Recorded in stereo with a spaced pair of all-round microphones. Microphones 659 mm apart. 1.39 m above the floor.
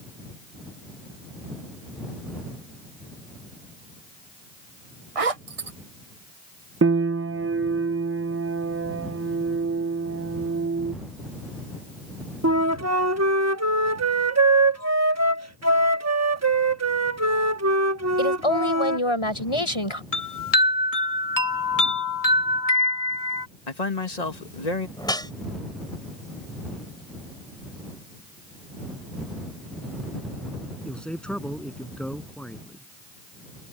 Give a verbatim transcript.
It is only when your imagination... I find myself very... You'll save trouble if you go quietly.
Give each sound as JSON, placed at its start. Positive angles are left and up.
{"t": 5.2, "sound": "a zipper", "side_deg": -60}
{"t": 6.8, "sound": "a piano", "side_deg": -25}
{"t": 12.4, "sound": "a flute", "side_deg": -25}
{"t": 18.2, "sound": "a woman speaking", "side_deg": 50}
{"t": 20.1, "sound": "a chime", "side_deg": 65}
{"t": 23.7, "sound": "a man speaking", "side_deg": 85}
{"t": 25.0, "sound": "a whoosh", "side_deg": 5}
{"t": 30.8, "sound": "a man speaking", "side_deg": 0}